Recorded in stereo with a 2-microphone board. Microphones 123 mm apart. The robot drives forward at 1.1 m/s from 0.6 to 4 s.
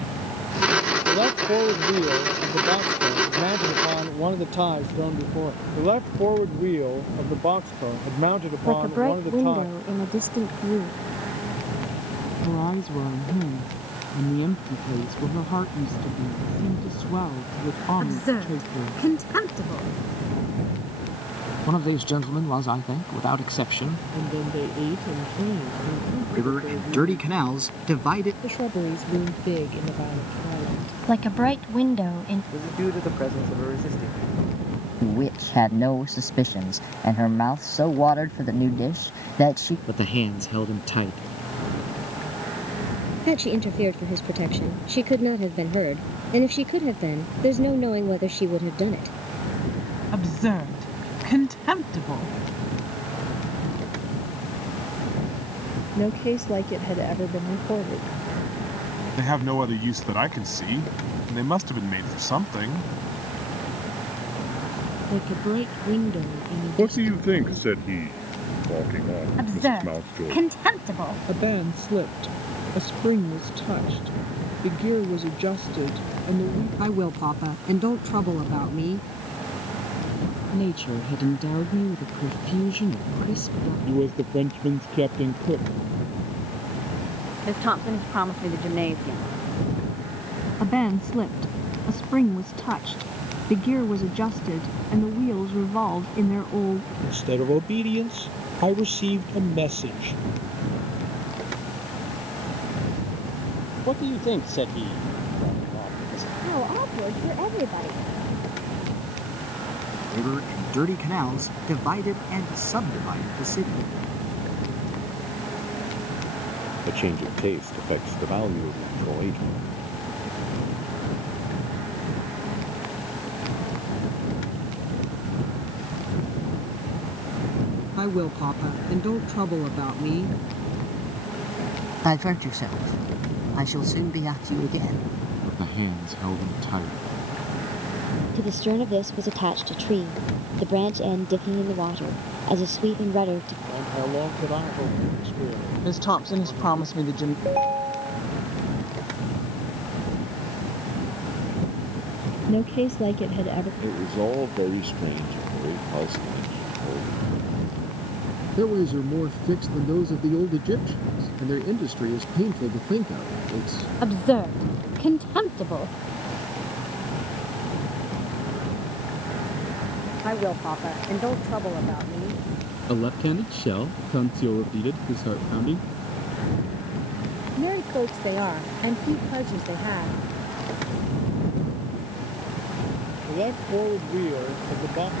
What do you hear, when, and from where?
1.1 s a man speaking: 75° right (ahead or behind); by 5.6 s 70° right (ahead or behind)
5.8 s a man speaking: 85° right
8.7 s a woman speaking: 15° right (ahead or behind)
12.4 s a woman speaking: 50° left (ahead or behind)
18.0 s a woman speaking: 20° left (ahead or behind)
21.7 s a man speaking: 45° left (ahead or behind)
24.1 s a woman speaking: 45° right (ahead or behind)
26.2 s a man speaking: 10° right (ahead or behind)
28.4 s a woman speaking: 50° left (ahead or behind)
31.1 s a woman speaking: 10° left (ahead or behind)
32.5 s a man speaking: 10° left (ahead or behind)
35.0 s a man speaking: 25° left (ahead or behind)
39.9 s a man speaking: 60° left (ahead or behind)
43.3 s a woman speaking: 55° right (ahead or behind)
50.1 s a woman speaking: 5° left (ahead or behind)
56.0 s a woman speaking: 20° left (ahead or behind)
59.2 s a man speaking: 30° right (ahead or behind)
65.1 s a woman speaking: 50° right (ahead or behind)
66.8 s a man speaking: 15° right (ahead or behind)
69.4 s a woman speaking: 15° right (ahead or behind)
71.3 s a woman speaking: 50° right (ahead or behind)
76.8 s a woman speaking: 55° right (ahead or behind)
80.5 s a woman speaking: 50° left (ahead or behind)
83.9 s a man speaking: 60° right (ahead or behind)
87.5 s a woman speaking: 15° right (ahead or behind)
90.6 s a woman speaking: 5° left (ahead or behind)
97.0 s a man speaking: 55° right (ahead or behind)
103.9 s a man speaking: 65° left (ahead or behind)
106.4 s a woman speaking: 75° right (ahead or behind)
110.0 s a man speaking: 20° right (ahead or behind)
116.9 s a man speaking: 60° right (ahead or behind)
128.0 s a woman speaking: 50° right (ahead or behind)
132.0 s a man speaking: 25° right (ahead or behind)
135.4 s a man speaking: 45° right (ahead or behind)
138.3 s a woman speaking: 70° right (ahead or behind)
143.7 s a man speaking: 55° right (ahead or behind)
145.8 s a woman speaking: 35° left (ahead or behind)
147.4 s a ringtone: 50° right (ahead or behind)
152.5 s a woman speaking: 55° left (ahead or behind)
153.8 s a man speaking: 45° right (ahead or behind)
158.6 s a man speaking: 40° right (ahead or behind)
164.0 s a woman speaking: 10° left (ahead or behind)
170.2 s a woman speaking: 5° left (ahead or behind)
172.9 s a man speaking: 50° left (ahead or behind)
177.6 s a woman speaking: 35° right (ahead or behind)
183.3 s a man speaking: 75° right (ahead or behind)